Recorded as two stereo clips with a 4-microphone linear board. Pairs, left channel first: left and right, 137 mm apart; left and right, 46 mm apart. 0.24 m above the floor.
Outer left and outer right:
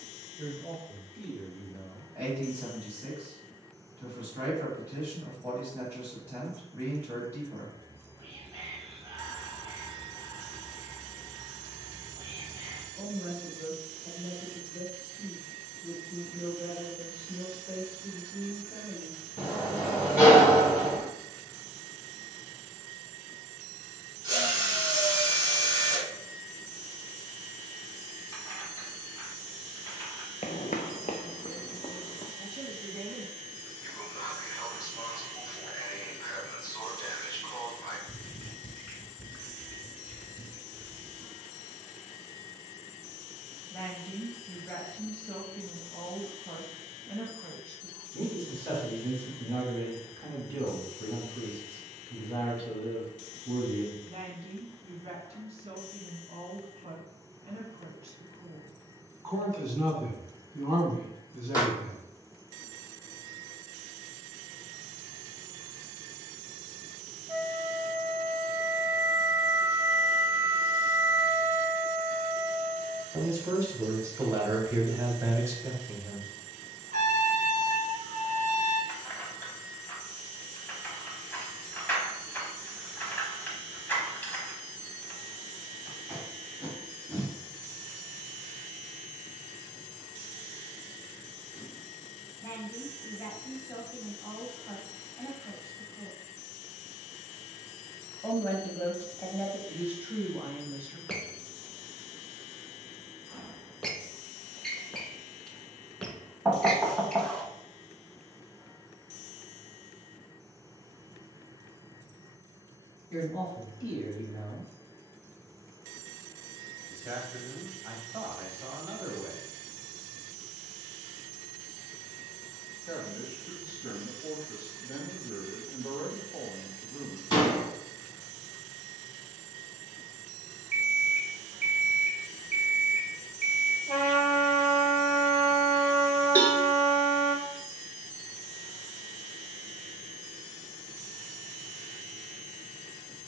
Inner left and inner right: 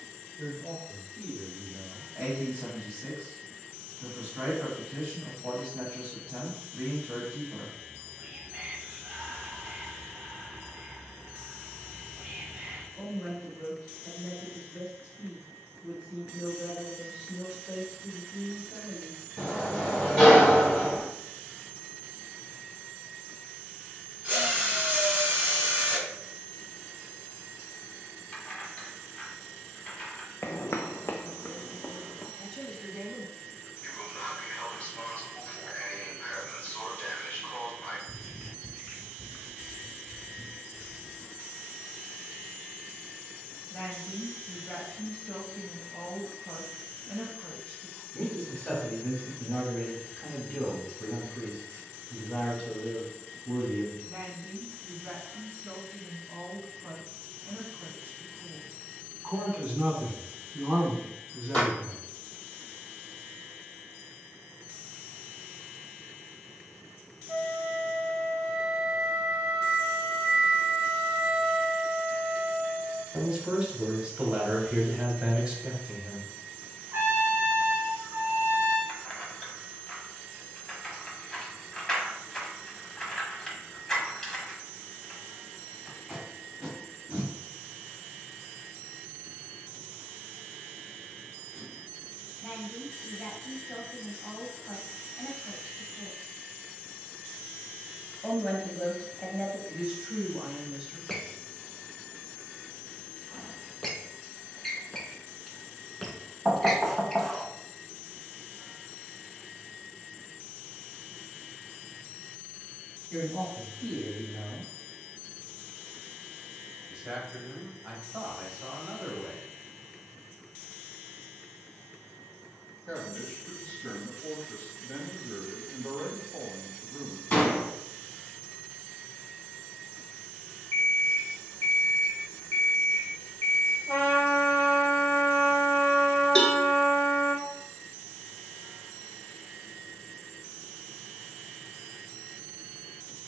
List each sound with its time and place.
0.4 s a man speaking: 5° right (ahead or behind), 1.7 m
2.1 s a man speaking: 15° right (ahead or behind), 1.4 m
7.8 s whispering: 25° right (ahead or behind), 1.4 m
13.0 s a woman speaking: 30° left (ahead or behind), 1.6 m
19.4 s a sliding door: 20° left (ahead or behind), 2.5 m
24.2 s a drill: 30° right (ahead or behind), 2 m
28.3 s keys jangling: 25° left (ahead or behind), 1.5 m
30.4 s footsteps: 60° left (ahead or behind), 0.6 m; by 32.3 s 30° left (ahead or behind), 1.1 m
32.4 s a man speaking: 5° left (ahead or behind), 1.3 m
33.8 s a man speaking: 25° left (ahead or behind), 1.3 m
38.1 s writing: 10° right (ahead or behind), 2 m
43.7 s a woman speaking: 10° left (ahead or behind), 1.2 m
48.1 s a man speaking: 20° left (ahead or behind), 1.6 m
54.1 s a woman speaking: 50° right (ahead or behind), 1.7 m
59.2 s a man speaking: 25° right (ahead or behind), 2.0 m
61.5 s a pop: 25° left (ahead or behind), 1.4 m
67.3 s a flute: 20° right (ahead or behind), 0.7 m
73.1 s a man speaking: 20° right (ahead or behind), 1.1 m
76.9 s a trumpet: 65° right (ahead or behind), 1.1 m
78.9 s keys jangling: 15° left (ahead or behind), 0.9 m
85.8 s tape being pulled: 10° right (ahead or behind), 1.6 m
92.4 s a woman speaking: 25° left (ahead or behind), 1.6 m
98.2 s a woman speaking: 15° left (ahead or behind), 1.0 m
99.7 s a woman speaking: 15° right (ahead or behind), 0.9 m
101.1 s a squeak: 5° left (ahead or behind), 0.6 m
106.5 s knocking: 5° right (ahead or behind), 0.7 m
113.1 s a man speaking: 25° left (ahead or behind), 1.8 m
116.9 s a man speaking: 20° right (ahead or behind), 1.0 m
122.9 s a man speaking: 25° left (ahead or behind), 1.3 m
127.3 s a door slam: 35° left (ahead or behind), 1.5 m
130.7 s an alarm clock: 70° left (ahead or behind), 1.3 m
133.9 s a trumpet: 80° left, 1.4 m
136.3 s a cowbell: 15° left (ahead or behind), 0.9 m